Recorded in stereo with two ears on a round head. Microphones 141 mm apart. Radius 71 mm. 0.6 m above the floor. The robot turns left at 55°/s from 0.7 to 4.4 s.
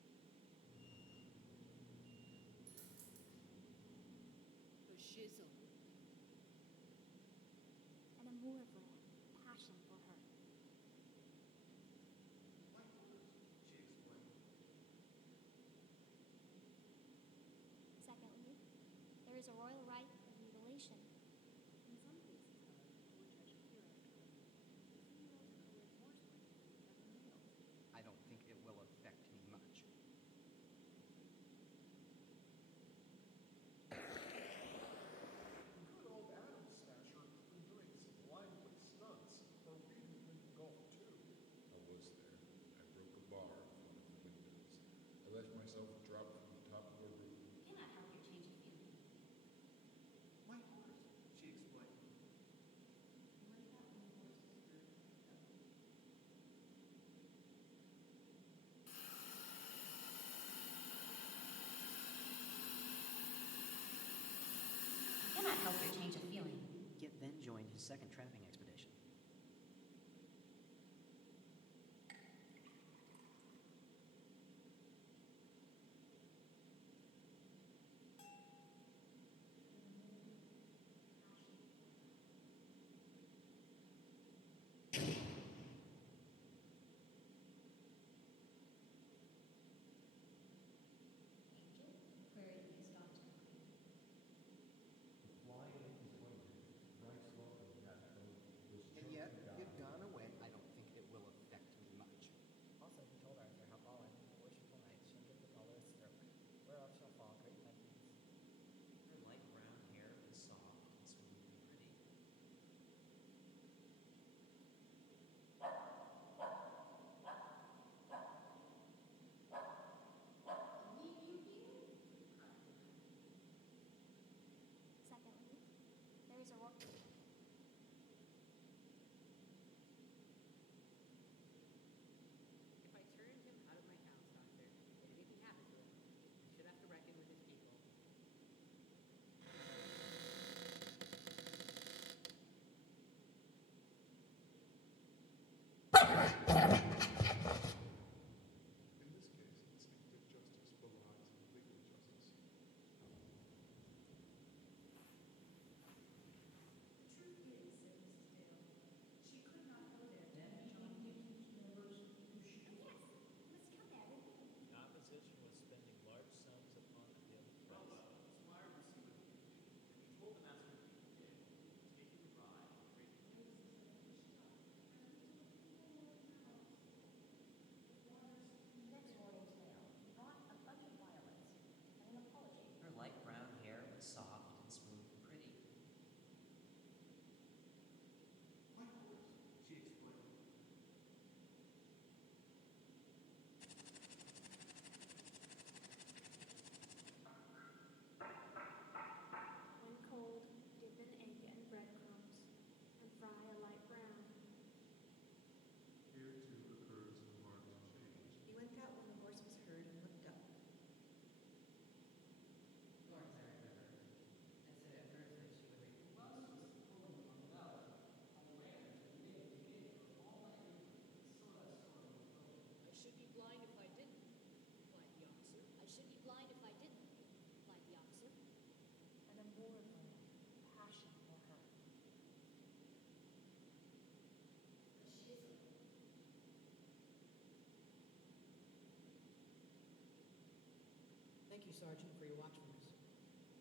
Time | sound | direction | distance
2.7 | a dropped coin | 95° right | 3 m
4.9 | a woman speaking | 50° right (ahead or behind) | 1.1 m
8.2 | a woman speaking | 25° right (ahead or behind) | 0.7 m
12.7 | a man speaking | 70° left (ahead or behind) | 3.5 m
18.0 | a woman speaking | 35° right (ahead or behind) | 0.7 m
21.9 | a woman speaking | 15° left (ahead or behind) | 1.6 m
27.9 | a man speaking | 5° right (ahead or behind) | 0.9 m
33.9 | footsteps | centre (ahead or behind) | 0.6 m
35.7 | a woman speaking | 15° left (ahead or behind) | 3 m
41.7 | a man speaking | 70° right (ahead or behind) | 2 m
47.5 | a woman speaking | 40° left (ahead or behind) | 5 m
50.5 | a man speaking | 55° right (ahead or behind) | 3.5 m
53.4 | a woman speaking | 10° right (ahead or behind) | 4.5 m
58.9 | a hiss | 60° left (ahead or behind) | 1.2 m
65.2 | a woman speaking | 10° left (ahead or behind) | 3.5 m
67.0 | a man speaking | 5° right (ahead or behind) | 0.9 m
72.1 | a clink | 50° right (ahead or behind) | 3 m
78.2 | a bell | 35° left (ahead or behind) | 1.6 m
79.7 | a woman speaking | 55° left (ahead or behind) | 8 m
84.9 | an explosion | 55° left (ahead or behind) | 2.0 m
91.4 | a woman speaking | 60° left (ahead or behind) | 3.5 m
95.2 | a man speaking | 15° right (ahead or behind) | 3 m
99.0 | a man speaking | 25° right (ahead or behind) | 1.6 m
100.4 | a man speaking | 30° right (ahead or behind) | 1.1 m
102.8 | a man speaking | 5° right (ahead or behind) | 2.5 m
109.1 | a man speaking | 65° left (ahead or behind) | 3 m
115.6 | a dog barking | 5° right (ahead or behind) | 5 m
120.8 | a woman speaking | 25° left (ahead or behind) | 8 m
125.0 | a woman speaking | 20° right (ahead or behind) | 1.2 m
126.8 | an explosion | 55° right (ahead or behind) | 0.9 m
132.8 | a man speaking | 65° left (ahead or behind) | 1.5 m
139.4 | a cupboard door | 70° right (ahead or behind) | 0.6 m
145.9 | a dog barking | 25° left (ahead or behind) | 0.7 m
149.0 | a man speaking | 55° left (ahead or behind) | 2 m
153.0 | footsteps | 15° left (ahead or behind) | 0.9 m
157.0 | a woman speaking | 70° left (ahead or behind) | 4 m
160.3 | a man speaking | 25° left (ahead or behind) | 7 m
162.7 | a woman speaking | 50° right (ahead or behind) | 3.5 m
164.6 | a man speaking | 45° left (ahead or behind) | 1.8 m
167.7 | a man speaking | 25° left (ahead or behind) | 6 m
173.2 | a woman speaking | 30° left (ahead or behind) | 9 m
178.9 | a woman speaking | 15° left (ahead or behind) | 4.5 m
182.8 | a man speaking | 5° left (ahead or behind) | 4 m
188.7 | a man speaking | 60° left (ahead or behind) | 5 m
193.6 | typing on a keyboard | 55° left (ahead or behind) | 1.5 m
197.2 | hammering | 70° left (ahead or behind) | 6 m
199.8 | a woman speaking | 40° left (ahead or behind) | 2 m
206.1 | a man speaking | 25° right (ahead or behind) | 5 m
208.5 | a woman speaking | 65° left (ahead or behind) | 2.5 m
213.1 | a man speaking | 70° left (ahead or behind) | 8.5 m
216.0 | a man speaking | 30° left (ahead or behind) | 5.5 m
222.8 | a woman speaking | 60° right (ahead or behind) | 2.0 m
225.8 | a woman speaking | 40° right (ahead or behind) | 1.5 m
229.3 | a woman speaking | 30° left (ahead or behind) | 2.5 m
235.0 | a woman speaking | 60° left (ahead or behind) | 9 m
241.5 | a man speaking | 40° left (ahead or behind) | 1.7 m